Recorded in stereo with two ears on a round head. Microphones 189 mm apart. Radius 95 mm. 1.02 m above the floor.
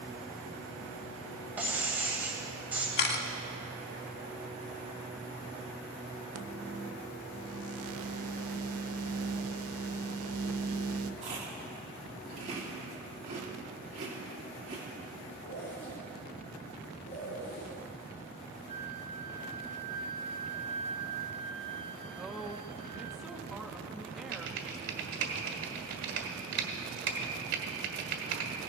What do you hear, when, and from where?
1.6 s breaking glass: 10° right (ahead or behind), 2 m
3.0 s a camera shutter: 50° left (ahead or behind), 1.0 m
6.3 s a microwave: 70° right (ahead or behind), 0.6 m
11.2 s chewing: 30° right (ahead or behind), 2.5 m
15.4 s a zipper: 45° left (ahead or behind), 3 m
18.7 s a flute: 30° right (ahead or behind), 0.7 m
22.2 s a woman speaking: centre (ahead or behind), 0.7 m
24.3 s typing on a keyboard: 60° right (ahead or behind), 1.5 m